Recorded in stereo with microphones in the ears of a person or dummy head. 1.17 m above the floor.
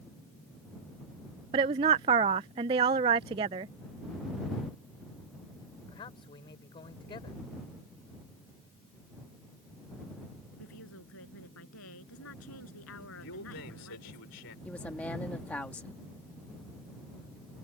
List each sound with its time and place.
1.5 s a woman speaking: 30° right (ahead or behind)
5.9 s a man speaking: 35° left (ahead or behind)
10.6 s a woman speaking: 90° left
13.2 s a man speaking: 70° left (ahead or behind)
14.7 s a woman speaking: 10° left (ahead or behind)